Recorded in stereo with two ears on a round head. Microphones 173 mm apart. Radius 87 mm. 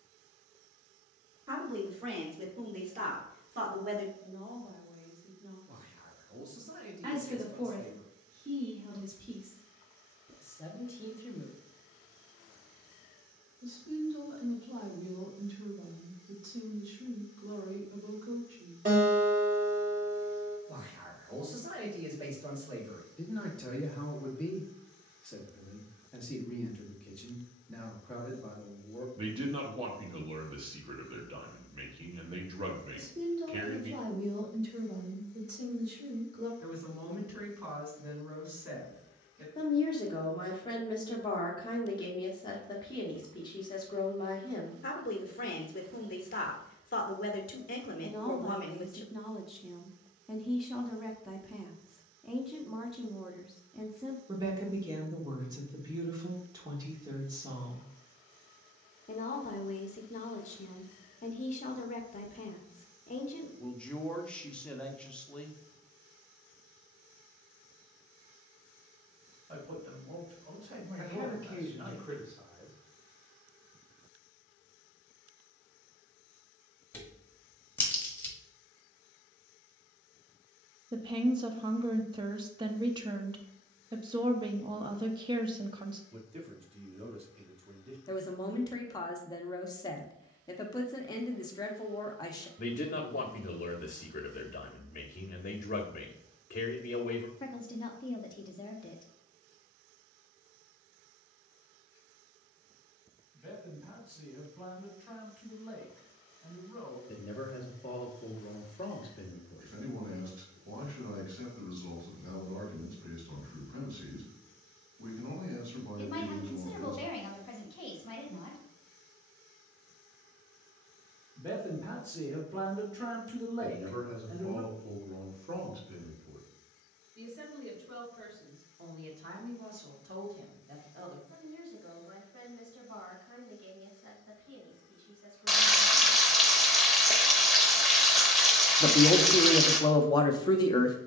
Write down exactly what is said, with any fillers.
Probably the friends with whom they stopped thought the weather. In all thy ways Why, acknowledge. our whole society is As for the his fourth, footstool. he held his peace. The seventeenth removed. A spindle and a flywheel and turbine would sing the shrewd glory of Okochi. Why, our whole society is based on slavery. Didn't I tell you how it would be? Said Billy, as he re-entered the kitchen, now crowded by the war. They did not want me to learn the secret of their diamond making, and they drugged me. A spindle and a Carried me. flywheel and turbine would sing the shrewd glory. There was a momentary pause, then Rose said, Some years ago, my friend Mister Barr kindly gave me a set of the peony species as grown by him. Probably the friends with whom they stopped thought the weather too inclement In for a all thy woman with. ways Ch- acknowledge him, and he shall direct thy paths. Ancient marching orders and simple. Rebecca began the words of the beautiful twenty-third Psalm. In all thy ways acknowledge him, and he shall direct thy paths. Ancient. Well, George, she said anxiously. I put them all outside my I door have occasion to criticize. The pangs of hunger and thirst then returned, absorbing all other cares and concerns. What difference do you notice in its rendition? There was a momentary pause, then Rose said, If it puts an end to this dreadful war, I shall. They did not want me to learn the secret of their diamond making, and they drugged me. Carried me away from. Freckles did not feel that he deserved it. Beth and Patsy have planned a tramp to the lake and a row. It never has a fall of full-grown frogs been reported. If anyone asks, why should I accept the results of valid arguments based on true premises, we can only answer by It might have a considerable bearing on the present case, might it not? Beth and Patsy have planned a tramp to the lake. It never has a fall of full-grown frogs been reported. The assembly of twelve persons. Only a timely rustle told him that the other. Some years ago, my friend Mister Barr kindly gave me a set of the peony species as grown by him. But the old theory of the flow of water through the earth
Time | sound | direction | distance
1.5 | a woman speaking | 25° right (ahead or behind) | 2 m
4.2 | a woman speaking | 35° right (ahead or behind) | 1.6 m
5.7 | a man speaking | 45° right (ahead or behind) | 1.1 m
7.0 | a woman speaking | 25° right (ahead or behind) | 1.0 m
10.4 | a man speaking | 15° left (ahead or behind) | 0.7 m
13.6 | a woman speaking | 70° right (ahead or behind) | 1.8 m
18.9 | a guitar | 50° right (ahead or behind) | 1.7 m
20.7 | a man speaking | 25° right (ahead or behind) | 2 m
23.2 | a man speaking | 5° left (ahead or behind) | 1.2 m
29.2 | a man speaking | 30° right (ahead or behind) | 0.9 m
32.9 | a woman speaking | 50° right (ahead or behind) | 1.9 m
36.6 | a woman speaking | 15° right (ahead or behind) | 2.5 m
39.5 | a woman speaking | 25° left (ahead or behind) | 1.1 m
44.8 | a woman speaking | 50° left (ahead or behind) | 1.1 m
48.0 | a woman speaking | centre (ahead or behind) | 0.6 m
54.3 | a woman speaking | 20° right (ahead or behind) | 1.2 m
59.1 | a woman speaking | 40° left (ahead or behind) | 0.9 m
63.6 | a man speaking | 5° left (ahead or behind) | 0.7 m
69.5 | a man speaking | 35° right (ahead or behind) | 2 m
71.0 | a man speaking | 20° right (ahead or behind) | 2.0 m
76.9 | a crack | 10° left (ahead or behind) | 1.1 m
80.9 | a woman speaking | 25° right (ahead or behind) | 0.5 m
86.1 | a man speaking | 35° right (ahead or behind) | 1.1 m
88.1 | a woman speaking | 20° left (ahead or behind) | 0.7 m
92.6 | a man speaking | 45° left (ahead or behind) | 1.0 m
97.4 | a woman speaking | 25° left (ahead or behind) | 0.6 m
103.3 | a man speaking | 10° right (ahead or behind) | 2 m
107.1 | a man speaking | 20° left (ahead or behind) | 1.1 m
109.6 | a man speaking | 70° right (ahead or behind) | 2.5 m
116.0 | a woman speaking | 25° left (ahead or behind) | 1.4 m
121.4 | a man speaking | 20° right (ahead or behind) | 1.0 m
123.6 | a man speaking | 55° right (ahead or behind) | 1.5 m
127.2 | a woman speaking | 55° right (ahead or behind) | 2.5 m
128.8 | a woman speaking | 60° right (ahead or behind) | 1.6 m
131.3 | a woman speaking | 75° right (ahead or behind) | 2.5 m
135.5 | frying | centre (ahead or behind) | 0.7 m
138.8 | a man speaking | 25° left (ahead or behind) | 0.5 m